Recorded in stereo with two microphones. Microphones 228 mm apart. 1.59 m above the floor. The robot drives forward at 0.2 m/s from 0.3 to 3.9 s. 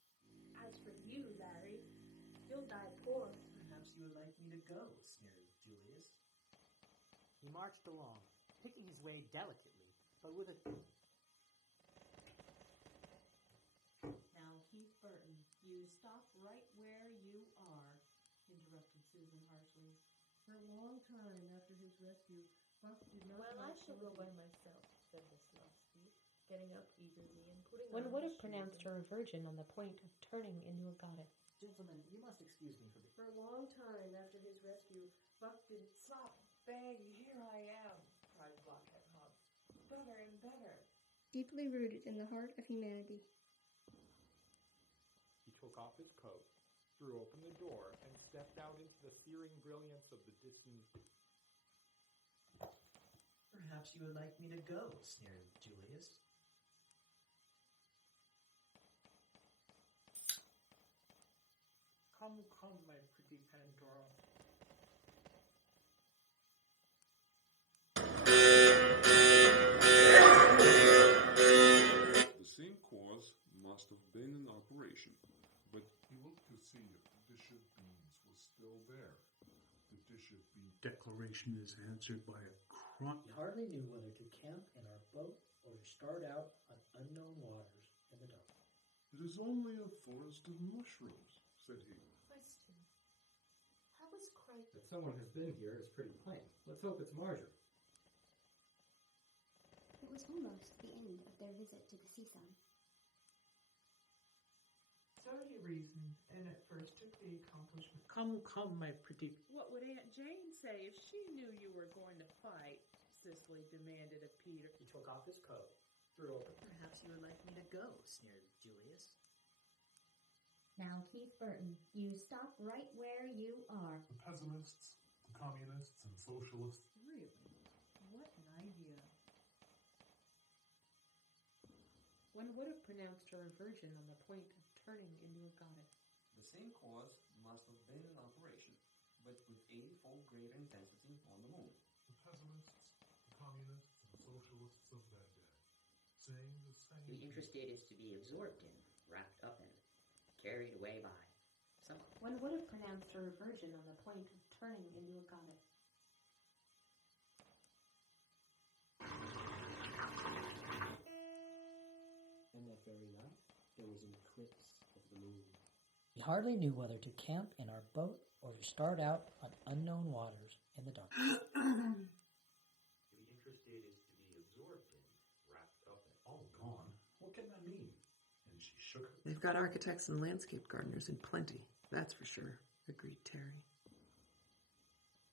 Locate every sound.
0.5 s a woman speaking: 40° left (ahead or behind), 1.8 m; by 3.4 s 55° left (ahead or behind), 1.4 m
3.5 s a man speaking: 60° left (ahead or behind), 3.5 m
7.4 s a man speaking: 15° right (ahead or behind), 0.7 m
10.7 s a cupboard door: 15° left (ahead or behind), 1.3 m
14.3 s a woman speaking: 50° left (ahead or behind), 2.5 m
20.5 s a woman speaking: 45° right (ahead or behind), 1.4 m
23.3 s a woman speaking: 30° right (ahead or behind), 1.2 m
27.9 s a woman speaking: 30° left (ahead or behind), 0.7 m
31.6 s a man speaking: 5° left (ahead or behind), 1.6 m
33.2 s a woman speaking: 80° left, 2.5 m
36.0 s a woman speaking: 70° left (ahead or behind), 3.5 m
41.3 s a woman speaking: 40° left (ahead or behind), 0.5 m
45.5 s a man speaking: 5° right (ahead or behind), 0.9 m
50.9 s a thud: 25° left (ahead or behind), 1.5 m
53.5 s a man speaking: 85° left, 4 m
60.1 s a pop: 30° left (ahead or behind), 1.2 m
62.1 s a woman speaking: 15° left (ahead or behind), 1.5 m
68.0 s an alarm: 60° right (ahead or behind), 0.5 m
72.3 s a man speaking: 60° left (ahead or behind), 0.9 m
76.1 s a man speaking: 55° left (ahead or behind), 1.6 m
80.8 s a man speaking: 80° left, 1.0 m
83.2 s a man speaking: 65° left (ahead or behind), 3 m
89.1 s a man speaking: 65° left (ahead or behind), 1.5 m
92.3 s a woman speaking: 15° right (ahead or behind), 2 m
94.7 s a man speaking: 45° left (ahead or behind), 2.5 m
100.0 s a woman speaking: 15° left (ahead or behind), 1.9 m
105.2 s a woman speaking: 85° left, 4.5 m
108.1 s a woman speaking: 70° left (ahead or behind), 0.8 m
109.5 s a woman speaking: 50° left (ahead or behind), 0.8 m
114.8 s a man speaking: 90° left, 2.5 m
116.6 s a man speaking: 70° left (ahead or behind), 0.9 m
120.8 s a woman speaking: 40° right (ahead or behind), 1.1 m
124.1 s a man speaking: 10° left (ahead or behind), 3 m
127.0 s a woman speaking: 40° left (ahead or behind), 1.8 m
132.3 s a woman speaking: 45° left (ahead or behind), 1.1 m
136.3 s a man speaking: 60° left (ahead or behind), 3 m
142.1 s a man speaking: 85° left, 4 m
147.1 s a man speaking: 50° left (ahead or behind), 1.4 m
152.2 s a woman speaking: 15° left (ahead or behind), 3 m
159.0 s boiling: 75° left (ahead or behind), 2.5 m
161.1 s a guitar: 30° left (ahead or behind), 1.5 m
162.5 s a man speaking: 40° left (ahead or behind), 2.5 m
166.2 s a man speaking: 25° right (ahead or behind), 0.5 m
171.1 s throat clearing: 90° left, 0.7 m
173.1 s a man speaking: 80° left, 3.5 m
176.2 s a man speaking: 70° left (ahead or behind), 3.5 m
179.2 s a woman speaking: 70° left (ahead or behind), 0.6 m